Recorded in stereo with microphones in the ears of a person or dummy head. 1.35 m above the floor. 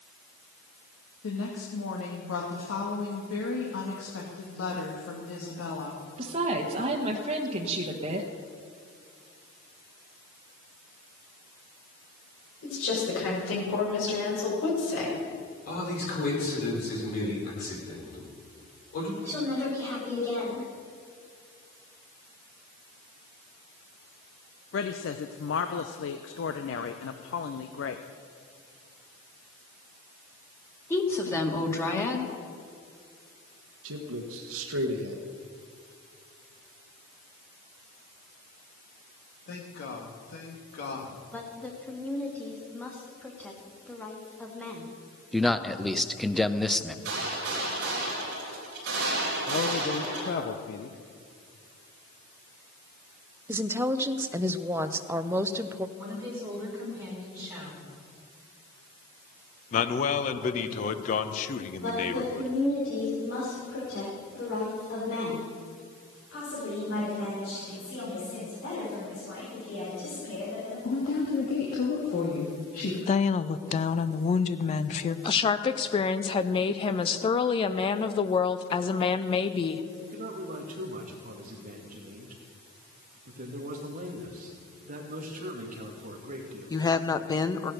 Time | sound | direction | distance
1.2 | a woman speaking | 85° left | 2 m
6.2 | a woman speaking | 40° right (ahead or behind) | 1.1 m
12.6 | a woman speaking | 85° left | 6 m
15.7 | a man speaking | 60° left (ahead or behind) | 4 m
19.2 | a woman speaking | 20° left (ahead or behind) | 6.5 m
24.7 | a woman speaking | 75° left (ahead or behind) | 0.9 m
30.9 | a woman speaking | 15° left (ahead or behind) | 1.9 m
33.9 | a man speaking | 90° right | 1.5 m
39.5 | a man speaking | 65° left (ahead or behind) | 3 m
41.3 | a woman speaking | 10° left (ahead or behind) | 2.0 m
45.3 | a man speaking | centre (ahead or behind) | 0.6 m
47.0 | a gunshot | 65° right (ahead or behind) | 3.5 m
49.5 | a man speaking | 60° left (ahead or behind) | 1.0 m
53.5 | a woman speaking | 15° right (ahead or behind) | 0.7 m
56.0 | a woman speaking | 10° right (ahead or behind) | 5 m
59.7 | a man speaking | 45° left (ahead or behind) | 1.0 m
61.8 | a woman speaking | 85° left | 4.5 m
66.3 | a woman speaking | 70° left (ahead or behind) | 6.5 m
70.8 | a woman speaking | 55° left (ahead or behind) | 2 m
73.1 | a woman speaking | 40° left (ahead or behind) | 0.6 m
75.2 | a woman speaking | 30° left (ahead or behind) | 0.6 m
80.0 | a man speaking | 45° right (ahead or behind) | 2 m
86.7 | a woman speaking | 25° left (ahead or behind) | 0.8 m